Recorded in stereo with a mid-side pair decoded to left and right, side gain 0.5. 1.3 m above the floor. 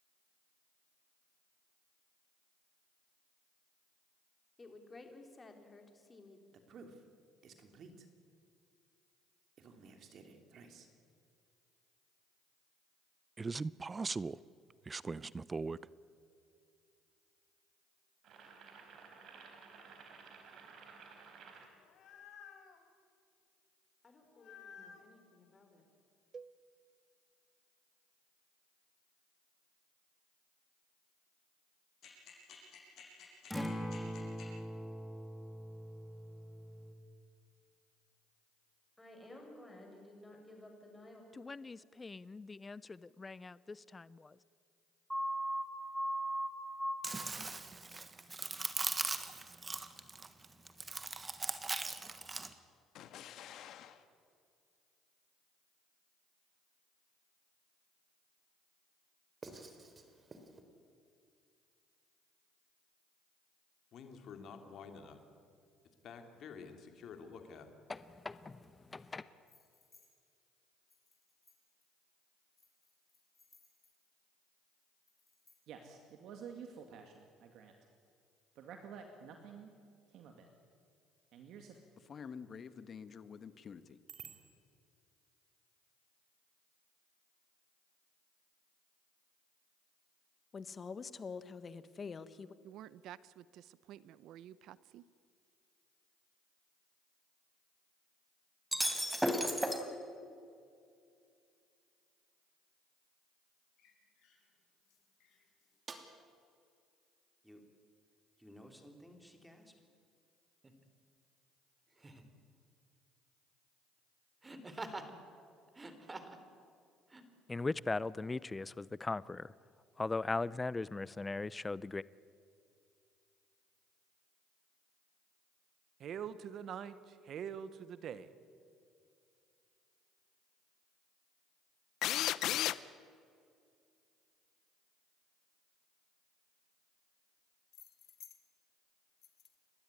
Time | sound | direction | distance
4.6 | a woman speaking | 20° left | 4 m
6.5 | a man speaking | 55° right | 3 m
13.4 | a man speaking | 25° right | 0.5 m
18.2 | boiling | 65° right | 4 m
21.8 | a cat meowing | 65° left | 3.5 m
24.0 | a woman speaking | 30° left | 5 m
26.3 | a cowbell | 35° right | 0.6 m
32.0 | ticking | 60° left | 9.5 m
33.5 | a guitar | 5° left | 3 m
39.0 | a woman speaking | 10° left | 7.5 m
41.3 | a woman speaking | 20° left | 0.6 m
45.1 | a siren | 5° right | 7 m
47.0 | chewing | 25° right | 1.6 m
53.0 | an explosion | 65° left | 1.3 m
59.4 | writing | 30° right | 3 m
63.9 | a man speaking | 55° left | 3 m
67.9 | a squeak | 20° left | 0.9 m
69.5 | keys jangling | 25° left | 7 m
75.7 | a man speaking | 65° right | 2 m
82.0 | a man speaking | 40° left | 1.3 m
84.1 | a bicycle bell | 60° right | 3 m
90.5 | a woman speaking | 35° left | 1.3 m
92.6 | a woman speaking | 70° right | 0.7 m
98.7 | breaking glass | 5° right | 3 m
103.8 | a squeak | 65° left | 8 m
105.9 | a snare drum | 35° right | 3 m
107.4 | a man speaking | straight ahead | 4 m
110.6 | laughter | 20° right | 3.5 m
117.5 | a man speaking | 15° left | 0.6 m
126.0 | a man speaking | 60° right | 1.3 m
132.0 | a drill | 65° left | 0.7 m
137.7 | keys jangling | 60° left | 2 m